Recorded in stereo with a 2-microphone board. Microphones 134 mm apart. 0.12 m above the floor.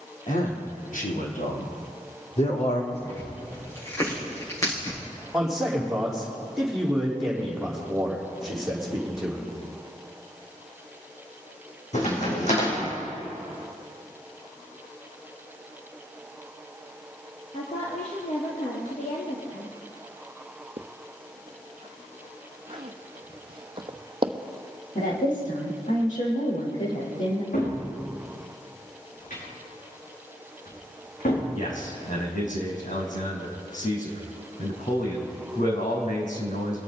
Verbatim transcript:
And, she went on, there are... On second thoughts, if you would get me a glass of water, she said, speaking to him. I thought we should never come to the end of time. And at this time, I am sure no one could have been... Yes, and at his age, Alexander, Caesar, Napoleon, who have all made some noise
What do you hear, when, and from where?
0.3 s a man speaking: 65° left (ahead or behind), 3.5 m; by 2.8 s 55° left (ahead or behind), 3.5 m
2.9 s tearing paper: 25° left (ahead or behind), 5.5 m
5.3 s a man speaking: centre (ahead or behind), 5.5 m
11.9 s a crack: 55° left (ahead or behind), 5.5 m
17.5 s a woman speaking: 55° left (ahead or behind), 3 m
20.8 s a zipper: 40° right (ahead or behind), 1.2 m
24.9 s a woman speaking: 65° left (ahead or behind), 5 m
27.5 s a cupboard door: 80° left, 6 m
31.5 s a man speaking: 65° left (ahead or behind), 4.5 m